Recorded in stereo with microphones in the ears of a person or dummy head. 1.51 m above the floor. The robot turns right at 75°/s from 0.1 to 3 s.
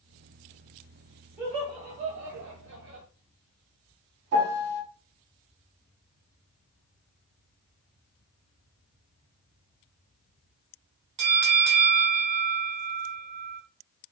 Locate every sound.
1.4 s laughter: 5° right (ahead or behind), 1.3 m; by 3.0 s 50° right (ahead or behind), 1.3 m
4.3 s a piano: 35° right (ahead or behind), 2.5 m
11.2 s a bell: 50° right (ahead or behind), 0.7 m